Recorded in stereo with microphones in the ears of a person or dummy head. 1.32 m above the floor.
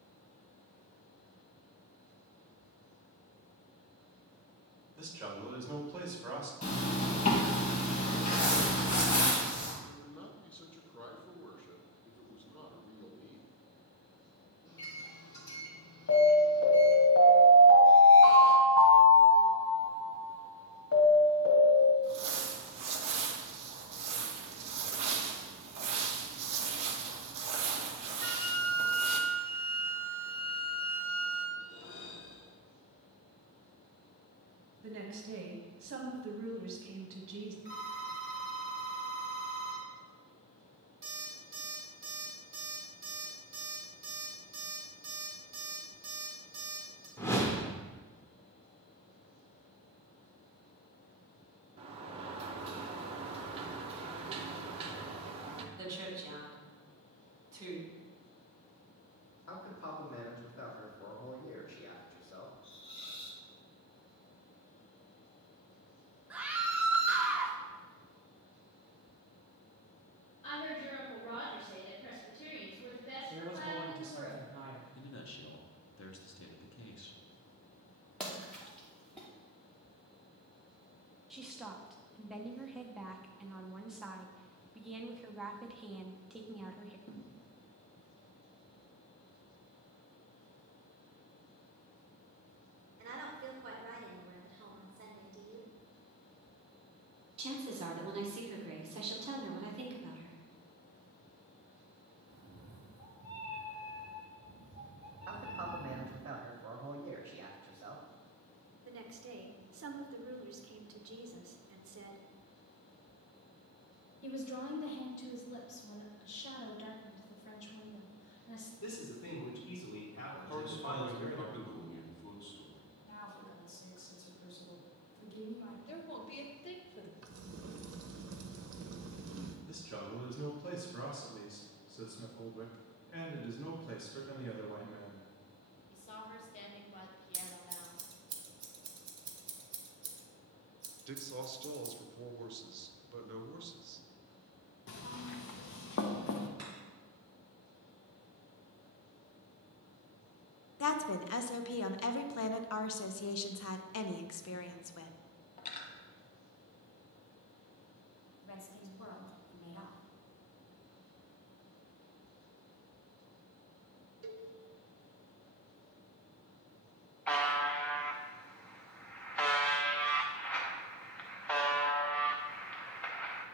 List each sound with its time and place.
5.0 s a man speaking: 10° right (ahead or behind), 2.5 m
6.6 s a zipper: 35° left (ahead or behind), 1.9 m
8.2 s crumpling: 15° left (ahead or behind), 2 m
9.8 s a man speaking: 10° left (ahead or behind), 1.1 m
14.7 s a microwave: 20° left (ahead or behind), 2 m
16.1 s an alarm: 70° left (ahead or behind), 1.7 m
22.0 s crumpling: 30° right (ahead or behind), 0.8 m
28.2 s a flute: 25° left (ahead or behind), 1.3 m
31.6 s a whoosh: 70° left (ahead or behind), 0.6 m
34.8 s a woman speaking: 60° right (ahead or behind), 1.1 m
37.6 s a phone ringing: 35° left (ahead or behind), 1.1 m
41.0 s an alarm clock: 30° right (ahead or behind), 2.5 m
47.2 s a whoosh: 15° left (ahead or behind), 0.8 m
51.8 s a sliding door: 30° right (ahead or behind), 1.0 m
55.8 s a woman speaking: 20° right (ahead or behind), 2.5 m
59.5 s a man speaking: 85° left, 1.5 m
62.6 s a hiss: 30° left (ahead or behind), 0.8 m
66.3 s a scream: 5° right (ahead or behind), 0.9 m
70.4 s a woman speaking: 25° left (ahead or behind), 3 m
73.3 s a man speaking: 30° right (ahead or behind), 0.9 m
75.0 s a man speaking: 70° left (ahead or behind), 0.8 m
78.2 s a splash: 5° left (ahead or behind), 1.3 m
81.3 s a woman speaking: centre (ahead or behind), 0.6 m
87.1 s a thud: 30° left (ahead or behind), 0.8 m
93.0 s a woman speaking: 45° right (ahead or behind), 1.0 m
97.4 s a woman speaking: 30° right (ahead or behind), 1.2 m
102.3 s a cat meowing: 15° right (ahead or behind), 2 m
105.3 s a man speaking: 40° right (ahead or behind), 0.9 m
108.8 s a woman speaking: 55° right (ahead or behind), 0.7 m
114.2 s a woman speaking: 40° left (ahead or behind), 1.4 m
118.8 s a man speaking: 85° left, 2 m
120.5 s a man speaking: 20° left (ahead or behind), 2.0 m
123.0 s a woman speaking: 75° left (ahead or behind), 2.5 m
125.9 s a woman speaking: 35° left (ahead or behind), 1.3 m
127.2 s a crack: 75° right (ahead or behind), 0.7 m
129.7 s a man speaking: 75° left (ahead or behind), 1.8 m
135.9 s a woman speaking: 40° left (ahead or behind), 1.3 m
137.3 s scissors: 25° right (ahead or behind), 1.3 m
141.1 s a man speaking: 55° right (ahead or behind), 0.8 m
144.9 s knocking: 55° left (ahead or behind), 0.6 m
146.6 s chopping: 25° right (ahead or behind), 3 m
150.8 s a woman speaking: 75° left (ahead or behind), 0.6 m
155.6 s cutlery clinking: 40° left (ahead or behind), 0.8 m
158.4 s a woman speaking: 90° left, 1.2 m
164.2 s a cowbell: 60° right (ahead or behind), 0.5 m
167.3 s a buzzer: 5° left (ahead or behind), 0.6 m